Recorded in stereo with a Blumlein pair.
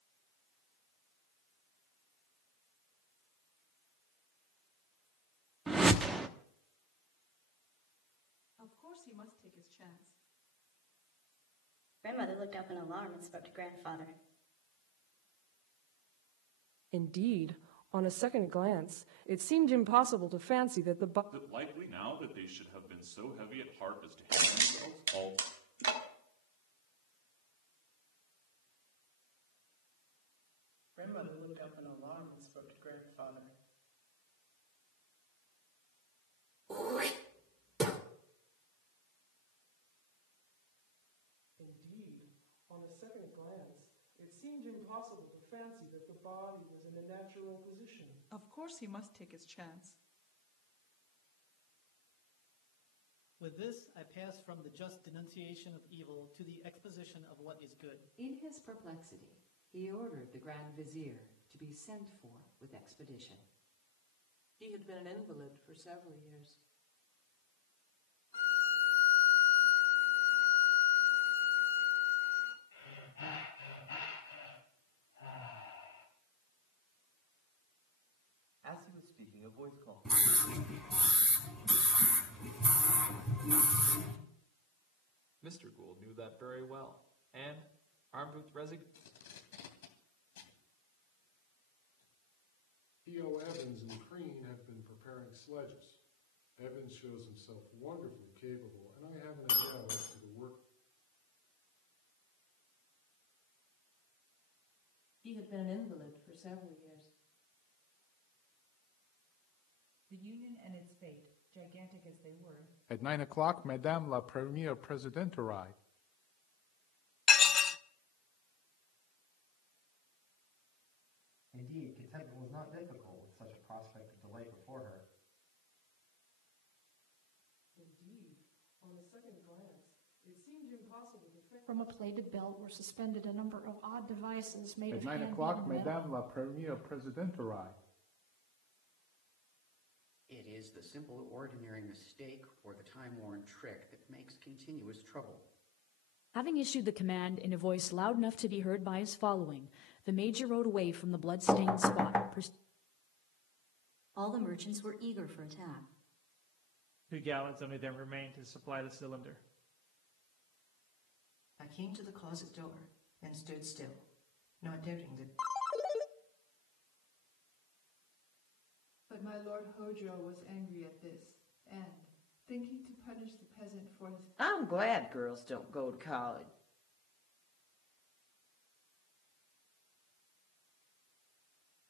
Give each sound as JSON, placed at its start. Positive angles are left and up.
{"t": 5.7, "sound": "a whoosh", "azimuth_deg": -10, "distance_m": 1.2}
{"t": 8.6, "sound": "a woman speaking", "azimuth_deg": 25, "distance_m": 8.5}
{"t": 12.0, "sound": "a woman speaking", "azimuth_deg": -20, "distance_m": 3.5}
{"t": 16.9, "sound": "a woman speaking", "azimuth_deg": -45, "distance_m": 0.6}
{"t": 21.3, "sound": "a man speaking", "azimuth_deg": -50, "distance_m": 2.0}
{"t": 24.3, "sound": "crushing", "azimuth_deg": -60, "distance_m": 1.7}
{"t": 31.0, "sound": "a woman speaking", "azimuth_deg": -55, "distance_m": 5.0}
{"t": 36.7, "sound": "throat clearing", "azimuth_deg": -15, "distance_m": 2.5}
{"t": 41.6, "sound": "a woman speaking", "azimuth_deg": -50, "distance_m": 4.0}
{"t": 48.3, "sound": "a woman speaking", "azimuth_deg": 5, "distance_m": 1.5}
{"t": 53.4, "sound": "a man speaking", "azimuth_deg": 55, "distance_m": 1.2}
{"t": 58.2, "sound": "a woman speaking", "azimuth_deg": -10, "distance_m": 2.5}
{"t": 64.6, "sound": "a woman speaking", "azimuth_deg": 0, "distance_m": 3.0}
{"t": 68.3, "sound": "a violin", "azimuth_deg": 70, "distance_m": 1.1}
{"t": 72.7, "sound": "breathing", "azimuth_deg": 70, "distance_m": 6.5}
{"t": 78.6, "sound": "a man speaking", "azimuth_deg": -35, "distance_m": 5.0}
{"t": 80.0, "sound": "a scream", "azimuth_deg": -5, "distance_m": 5.5}
{"t": 85.4, "sound": "a man speaking", "azimuth_deg": -20, "distance_m": 2.5}
{"t": 89.0, "sound": "tape being pulled", "azimuth_deg": 60, "distance_m": 2.5}
{"t": 93.1, "sound": "a man speaking", "azimuth_deg": 55, "distance_m": 2.5}
{"t": 99.5, "sound": "breaking glass", "azimuth_deg": 60, "distance_m": 4.0}
{"t": 105.2, "sound": "a woman speaking", "azimuth_deg": 20, "distance_m": 6.0}
{"t": 110.1, "sound": "a woman speaking", "azimuth_deg": -30, "distance_m": 5.0}
{"t": 112.9, "sound": "a man speaking", "azimuth_deg": 30, "distance_m": 0.6}
{"t": 117.3, "sound": "dishes clattering", "azimuth_deg": 20, "distance_m": 0.6}
{"t": 121.5, "sound": "a man speaking", "azimuth_deg": -15, "distance_m": 7.0}
{"t": 127.8, "sound": "a woman speaking", "azimuth_deg": 55, "distance_m": 8.5}
{"t": 131.7, "sound": "a woman speaking", "azimuth_deg": -60, "distance_m": 1.1}
{"t": 134.9, "sound": "a man speaking", "azimuth_deg": -10, "distance_m": 1.5}
{"t": 140.3, "sound": "a man speaking", "azimuth_deg": -10, "distance_m": 3.0}
{"t": 146.3, "sound": "a woman speaking", "azimuth_deg": 40, "distance_m": 0.6}
{"t": 151.5, "sound": "knocking", "azimuth_deg": 0, "distance_m": 0.8}
{"t": 154.2, "sound": "a woman speaking", "azimuth_deg": -25, "distance_m": 2.5}
{"t": 157.1, "sound": "a man speaking", "azimuth_deg": -20, "distance_m": 1.0}
{"t": 161.6, "sound": "a man speaking", "azimuth_deg": 35, "distance_m": 4.0}
{"t": 165.4, "sound": "a ringtone", "azimuth_deg": 15, "distance_m": 0.5}
{"t": 169.1, "sound": "a woman speaking", "azimuth_deg": 30, "distance_m": 7.0}
{"t": 174.4, "sound": "a woman speaking", "azimuth_deg": 10, "distance_m": 1.3}